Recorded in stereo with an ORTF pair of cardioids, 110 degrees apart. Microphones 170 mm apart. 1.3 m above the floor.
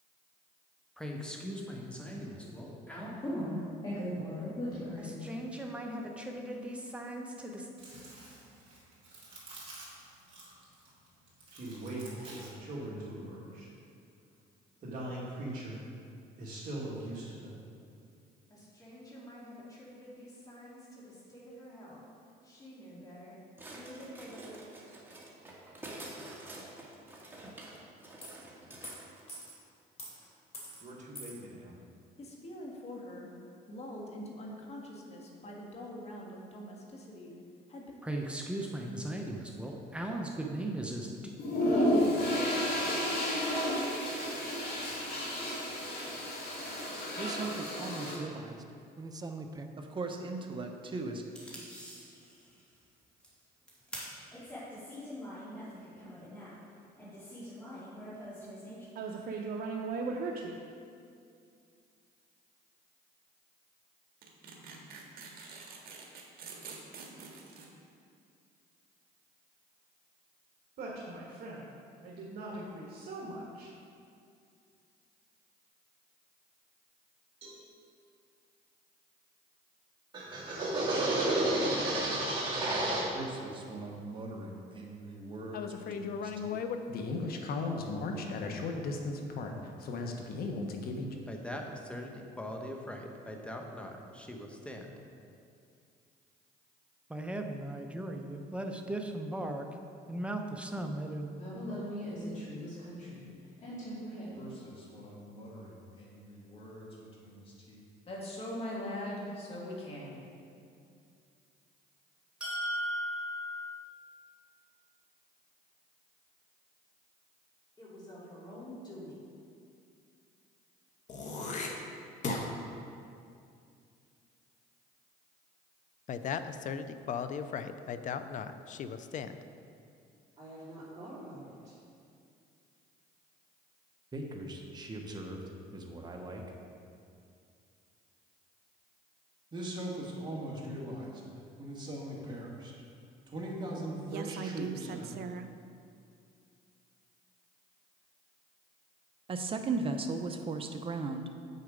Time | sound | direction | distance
1.0 | a man speaking | 5° left | 1.2 m
3.2 | a woman speaking | 25° left | 2 m
5.0 | a woman speaking | 5° right | 1.3 m
7.8 | chewing | 35° right | 3 m
11.5 | a man speaking | 45° right | 2 m
18.5 | a woman speaking | 20° left | 3 m
23.6 | a drawer | 15° right | 1.6 m
28.2 | a dropped coin | 40° left | 2.5 m
30.8 | a man speaking | 45° right | 1.9 m
32.2 | a woman speaking | 40° left | 1.6 m
38.0 | a man speaking | 5° right | 0.7 m
41.4 | a toilet flushing | 65° left | 2.5 m
47.2 | a man speaking | 20° right | 0.7 m
49.8 | a man speaking | 30° right | 1.0 m
51.4 | tape being pulled | 5° left | 2.5 m
54.3 | a woman speaking | 15° left | 3.5 m
59.0 | a woman speaking | 60° right | 0.7 m
64.2 | tearing paper | 65° right | 1.5 m
70.8 | a woman speaking | 60° right | 1.7 m
77.4 | a cowbell | 35° right | 3.5 m
80.1 | a drill | 25° right | 2.5 m
83.1 | a man speaking | 30° right | 1.4 m
85.5 | a woman speaking | 60° left | 0.7 m
86.9 | a man speaking | 65° left | 1.2 m
91.3 | a man speaking | 5° left | 1.1 m
97.1 | a man speaking | 5° right | 0.8 m
101.4 | a woman speaking | 45° left | 3.5 m
104.4 | a man speaking | 35° left | 2.5 m
108.1 | a woman speaking | 35° left | 2.5 m
112.4 | a bell | 5° right | 3.5 m
117.8 | a woman speaking | 25° left | 3 m
121.1 | throat clearing | 45° left | 1.1 m
126.1 | a man speaking | 50° left | 0.5 m
130.4 | a woman speaking | 25° right | 3.5 m
134.1 | a man speaking | 25° right | 1.2 m
139.5 | a man speaking | 25° right | 2 m
144.1 | a woman speaking | 70° right | 0.6 m
149.3 | a woman speaking | 30° right | 0.8 m